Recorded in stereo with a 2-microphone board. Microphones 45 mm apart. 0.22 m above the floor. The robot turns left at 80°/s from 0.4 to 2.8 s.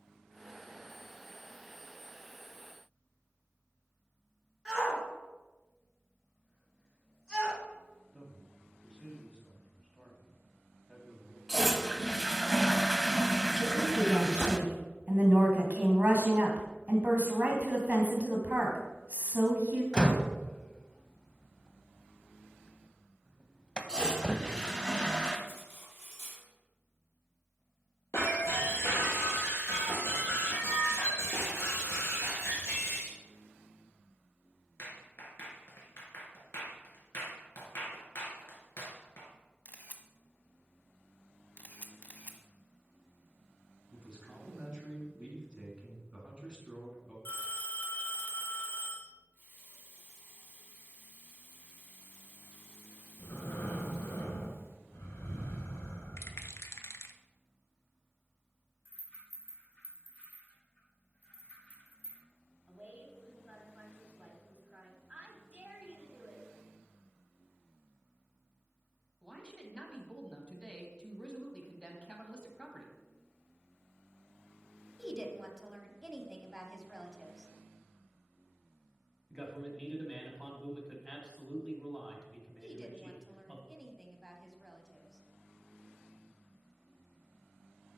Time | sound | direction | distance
4.7 | a shout | 15° left (ahead or behind) | 3.5 m
8.1 | a man speaking | 20° left (ahead or behind) | 1.5 m
11.5 | a toilet flushing | 10° right (ahead or behind) | 0.6 m
13.6 | a woman speaking | 35° right (ahead or behind) | 1.7 m
19.9 | a door slam | 20° left (ahead or behind) | 0.7 m
23.9 | a toilet flushing | 15° left (ahead or behind) | 1.3 m
25.5 | cutlery clinking | 50° left (ahead or behind) | 2 m
28.1 | breaking glass | 80° left | 2.5 m
34.8 | a clap | 50° left (ahead or behind) | 2 m
39.6 | a camera shutter | 35° left (ahead or behind) | 0.8 m
43.9 | a man speaking | 20° right (ahead or behind) | 2.5 m
47.2 | a phone ringing | 55° left (ahead or behind) | 2.5 m
49.3 | a running tap | 30° right (ahead or behind) | 3.5 m
53.2 | breathing | 70° left (ahead or behind) | 1.0 m
56.2 | a rattle | 75° left (ahead or behind) | 0.6 m
58.9 | a rattle | 45° left (ahead or behind) | 3 m
62.7 | a woman speaking | 20° right (ahead or behind) | 1.0 m
69.2 | a man speaking | 20° left (ahead or behind) | 1.2 m
75.0 | a woman speaking | 10° right (ahead or behind) | 1.0 m
79.3 | a man speaking | 20° left (ahead or behind) | 1.7 m
82.6 | a woman speaking | centre (ahead or behind) | 1.1 m